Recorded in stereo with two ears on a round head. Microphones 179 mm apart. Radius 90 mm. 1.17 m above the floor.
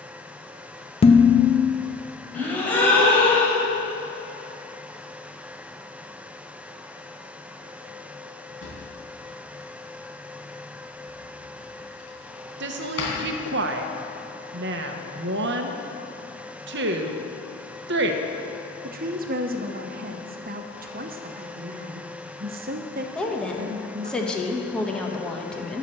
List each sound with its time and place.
1.0 s dishes clattering: 30° left (ahead or behind), 0.8 m
2.3 s a gasp: 10° left (ahead or behind), 2.5 m
8.6 s a drawer: 75° left (ahead or behind), 3 m
12.6 s a woman speaking: 60° right (ahead or behind), 1.0 m
18.8 s a woman speaking: 45° right (ahead or behind), 0.8 m
23.1 s a woman speaking: 5° left (ahead or behind), 1.2 m